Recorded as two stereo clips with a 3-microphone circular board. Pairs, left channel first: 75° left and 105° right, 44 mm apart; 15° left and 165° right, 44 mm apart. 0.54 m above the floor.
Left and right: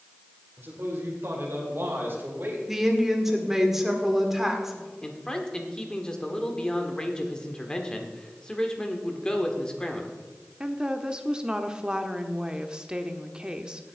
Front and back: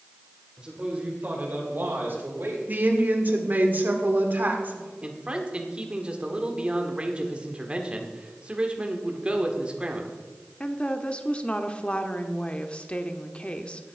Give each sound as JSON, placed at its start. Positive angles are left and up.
{"t": 0.6, "sound": "a man speaking", "azimuth_deg": -95, "distance_m": 2.5}
{"t": 2.7, "sound": "a woman speaking", "azimuth_deg": 175, "distance_m": 1.8}
{"t": 5.0, "sound": "a man speaking", "azimuth_deg": 140, "distance_m": 1.6}
{"t": 10.6, "sound": "a woman speaking", "azimuth_deg": -35, "distance_m": 1.0}